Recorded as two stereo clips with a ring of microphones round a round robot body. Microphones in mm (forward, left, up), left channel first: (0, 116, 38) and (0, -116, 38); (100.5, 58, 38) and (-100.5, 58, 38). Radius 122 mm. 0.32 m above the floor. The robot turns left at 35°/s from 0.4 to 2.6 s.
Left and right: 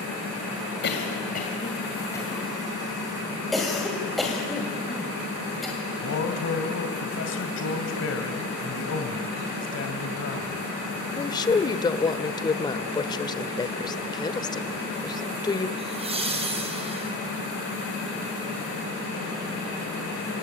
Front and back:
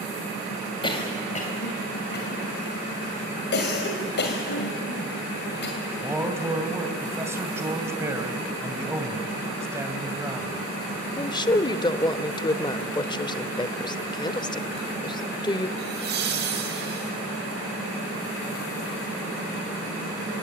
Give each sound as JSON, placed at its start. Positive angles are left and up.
{"t": 0.8, "sound": "a cough", "azimuth_deg": 60, "distance_m": 2.0}
{"t": 6.0, "sound": "a man speaking", "azimuth_deg": 105, "distance_m": 2.0}
{"t": 11.2, "sound": "a woman speaking", "azimuth_deg": 40, "distance_m": 0.9}
{"t": 15.8, "sound": "laughter", "azimuth_deg": -150, "distance_m": 2.5}